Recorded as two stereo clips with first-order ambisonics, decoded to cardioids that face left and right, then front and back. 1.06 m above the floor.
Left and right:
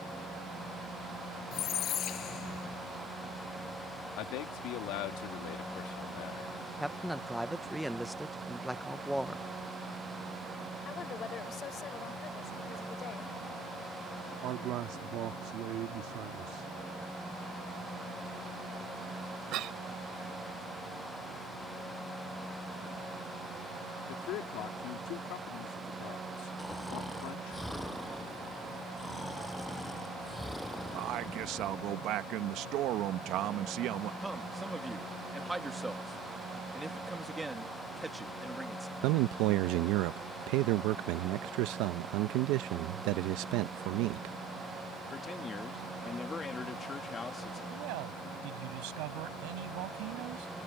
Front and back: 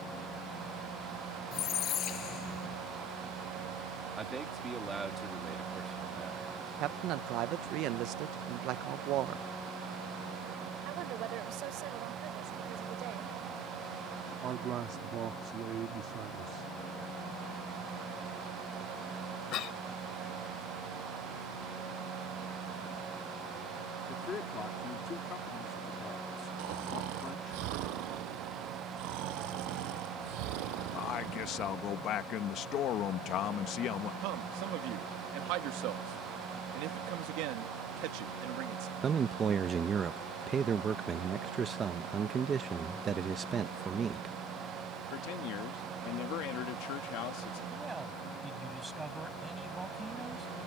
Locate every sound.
1.5 s a squeak: 45° left
4.1 s a man speaking: 105° left
6.8 s a man speaking: straight behind
10.8 s a woman speaking: 150° left
14.4 s a man speaking: 130° right
19.5 s a cough: 45° right
24.1 s a man speaking: 65° left
26.6 s snoring: 175° left
30.9 s a man speaking: 50° right
34.2 s a man speaking: 175° right
39.0 s a man speaking: 115° right
45.1 s a man speaking: 20° left
47.7 s a man speaking: 100° right